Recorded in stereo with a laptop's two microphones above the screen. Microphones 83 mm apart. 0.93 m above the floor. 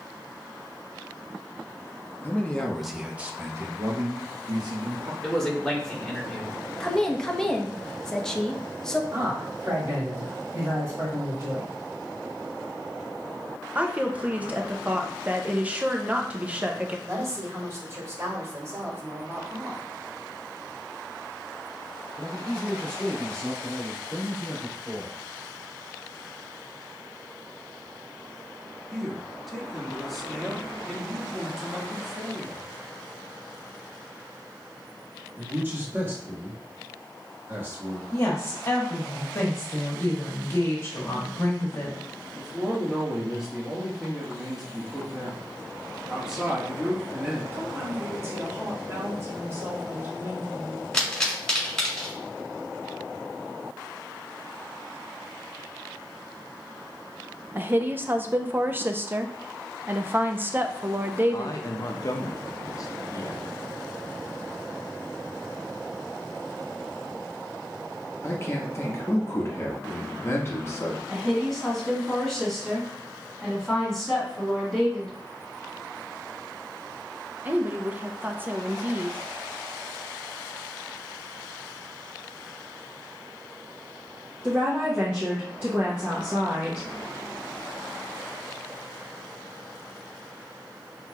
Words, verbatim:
How many hours he had spent in rubbing, greasing, and polishing? It was a lengthy interview. Come in, come in, said she. So ah, cried Betty, his eyes sparkling with joy. I feel pleased at the thought that it is sure not to be shut against. Let us see how much the church scholars themselves know about Paul. Well, I could easily persuade myself that I was been here before. Here, take the little scale and give them to my portfolio. Which is best, Billy? Asked Will. Yes, everyone thinks they are either engaged or on brink of it. If Lord and Ollie is the only thing that remains to be put there outside the roof, and then come out and you can see a hawk balancing himself on his wing. A hideous husband for her sister, and a fine step for Lord David. I and Montgomery. I can't think who could have invented such. A hideous husband for her sister, and a fine step for Lord David. Anybody would have thought so indeed. The rabbi ventured to glance outside.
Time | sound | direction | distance
2.2 | a man speaking | 25° left (ahead or behind) | 0.8 m
5.2 | a man speaking | 5° left (ahead or behind) | 2 m
6.8 | a woman speaking | 10° left (ahead or behind) | 0.8 m
9.1 | a man speaking | 35° right (ahead or behind) | 1.9 m
13.8 | a woman speaking | 15° right (ahead or behind) | 0.5 m
17.1 | a woman speaking | 35° right (ahead or behind) | 2.5 m
22.2 | a man speaking | 15° left (ahead or behind) | 2.5 m
28.9 | a man speaking | centre (ahead or behind) | 1.6 m
35.4 | a man speaking | 25° right (ahead or behind) | 1.1 m
38.1 | a woman speaking | 35° left (ahead or behind) | 1.3 m
42.4 | a man speaking | 5° right (ahead or behind) | 1.5 m
47.5 | a woman speaking | 30° right (ahead or behind) | 2.5 m
50.9 | a pop | 10° left (ahead or behind) | 2.5 m
57.5 | a woman speaking | 25° right (ahead or behind) | 0.6 m
61.3 | a man speaking | 45° left (ahead or behind) | 0.6 m
68.2 | a man speaking | 35° left (ahead or behind) | 0.8 m
71.1 | a woman speaking | 5° left (ahead or behind) | 1.6 m
77.5 | a woman speaking | 25° right (ahead or behind) | 0.6 m
84.4 | a woman speaking | 20° right (ahead or behind) | 0.7 m